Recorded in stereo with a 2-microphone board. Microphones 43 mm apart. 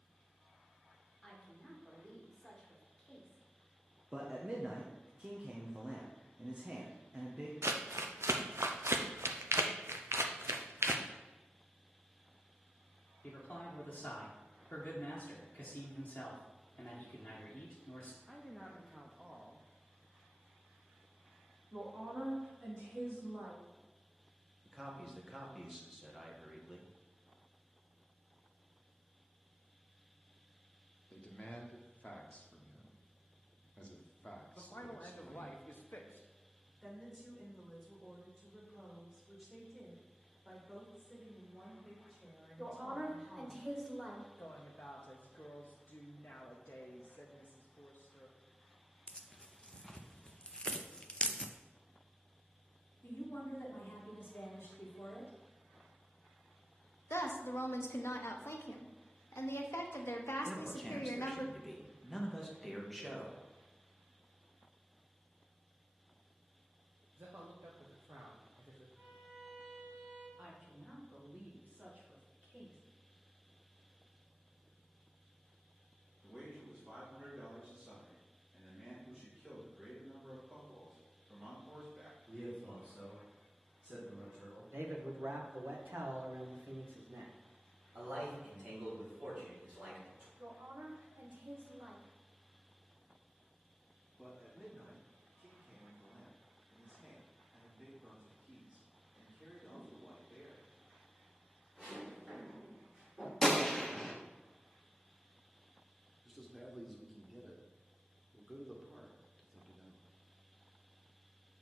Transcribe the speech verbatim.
I cannot believe such was the case. But at midnight, the king came with a lamp in his hand and a big... He replied with a sigh, her good master, Cassim himself, and that he could neither eat nor... I do not recount all. Your honor and his life. The copies, the copies, said I hurriedly. They demanded facts from him, as if facts... The final end of life is fixed. Then the two invalids were ordered to repose, which they did, by both sitting in one big chair. Your honor and his life. Going about as girls do nowadays, said Missus Forrester. Do you wonder that my happiness vanished before it? Thus, the Romans could not outflank him, and the effect of their vastly superior number... None of us dared show. Zeppa looked up with a frown, as if... I cannot believe such was the case. The wager was five hundred dollars a side, and the man who should kill the greater number of buffaloes from on horseback. Leo thought so, said the Mud Turtle. David would wrap the wet towel around the phoenix's neck. A life entangled with fortune is like your honor and his life. But at midnight, King came with a lamp in his hand and a big bunch of keys, and carried off the white bear. Just as badly as we can get it, we'll go to the park to think it out.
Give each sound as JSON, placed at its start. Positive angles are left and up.
{"t": 1.2, "sound": "a woman speaking", "side_deg": 5, "distance_m": 1.8}
{"t": 4.1, "sound": "a man speaking", "side_deg": -30, "distance_m": 0.9}
{"t": 7.6, "sound": "crumpling", "side_deg": -85, "distance_m": 0.6}
{"t": 13.2, "sound": "a man speaking", "side_deg": 30, "distance_m": 1.4}
{"t": 18.3, "sound": "a man speaking", "side_deg": 5, "distance_m": 0.8}
{"t": 21.7, "sound": "a woman speaking", "side_deg": -60, "distance_m": 2.5}
{"t": 24.6, "sound": "a man speaking", "side_deg": -15, "distance_m": 1.3}
{"t": 31.1, "sound": "a man speaking", "side_deg": 30, "distance_m": 0.9}
{"t": 34.5, "sound": "a man speaking", "side_deg": 50, "distance_m": 0.8}
{"t": 36.8, "sound": "a woman speaking", "side_deg": -10, "distance_m": 2.5}
{"t": 42.6, "sound": "a woman speaking", "side_deg": -15, "distance_m": 1.5}
{"t": 44.4, "sound": "a woman speaking", "side_deg": 45, "distance_m": 0.7}
{"t": 49.1, "sound": "tearing paper", "side_deg": 25, "distance_m": 0.5}
{"t": 53.0, "sound": "a woman speaking", "side_deg": 55, "distance_m": 1.3}
{"t": 57.1, "sound": "a woman speaking", "side_deg": 70, "distance_m": 0.8}
{"t": 60.5, "sound": "a man speaking", "side_deg": 0, "distance_m": 1.3}
{"t": 67.2, "sound": "a man speaking", "side_deg": -70, "distance_m": 0.8}
{"t": 69.0, "sound": "a violin", "side_deg": -25, "distance_m": 2.5}
{"t": 70.4, "sound": "a woman speaking", "side_deg": -35, "distance_m": 2.0}
{"t": 76.2, "sound": "a man speaking", "side_deg": -20, "distance_m": 2.0}
{"t": 82.3, "sound": "a man speaking", "side_deg": -35, "distance_m": 1.9}
{"t": 84.7, "sound": "a man speaking", "side_deg": -60, "distance_m": 1.2}
{"t": 88.0, "sound": "a man speaking", "side_deg": -45, "distance_m": 3.5}
{"t": 90.4, "sound": "a woman speaking", "side_deg": -50, "distance_m": 1.1}
{"t": 94.2, "sound": "a man speaking", "side_deg": -35, "distance_m": 3.0}
{"t": 99.7, "sound": "footsteps", "side_deg": -40, "distance_m": 2.0}
{"t": 103.4, "sound": "a gunshot", "side_deg": 10, "distance_m": 1.0}
{"t": 106.2, "sound": "a man speaking", "side_deg": -5, "distance_m": 1.2}